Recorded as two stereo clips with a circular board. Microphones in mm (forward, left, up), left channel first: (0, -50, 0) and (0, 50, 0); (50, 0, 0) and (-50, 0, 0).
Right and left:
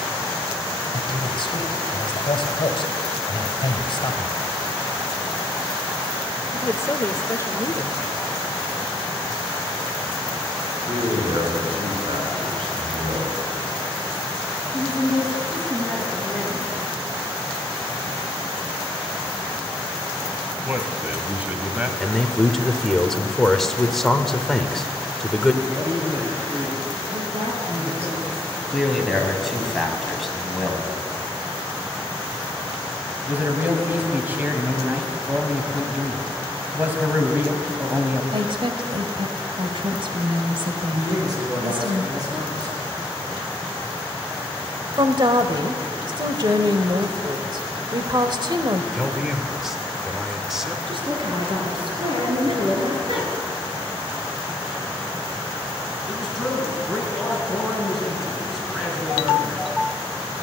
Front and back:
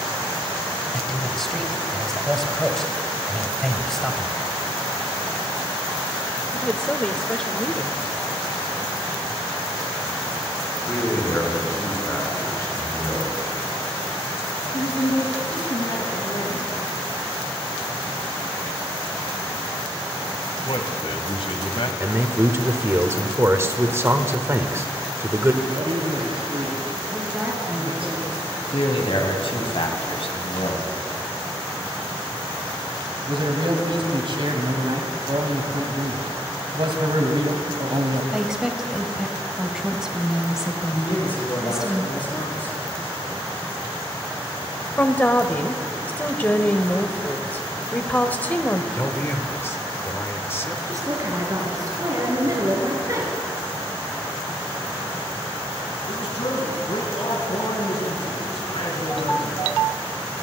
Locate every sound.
0.9 s a man speaking: 85° right, 2 m
6.5 s a woman speaking: 75° right, 1.0 m
10.8 s a man speaking: 60° left, 5.5 m
14.7 s a woman speaking: 5° left, 3 m
20.6 s a man speaking: 15° left, 2 m
22.0 s a man speaking: 170° right, 1.4 m
25.6 s a man speaking: 155° left, 6.5 m
27.1 s a woman speaking: 100° left, 6.5 m
28.7 s a man speaking: straight ahead, 3 m
33.3 s a man speaking: 160° left, 3 m
38.3 s a woman speaking: 95° left, 2.0 m
41.0 s a man speaking: 40° left, 8.5 m
45.0 s a woman speaking: 70° left, 1.4 m
48.9 s a man speaking: 10° left, 1.4 m
50.9 s a woman speaking: 125° left, 5 m
56.1 s a man speaking: straight ahead, 5 m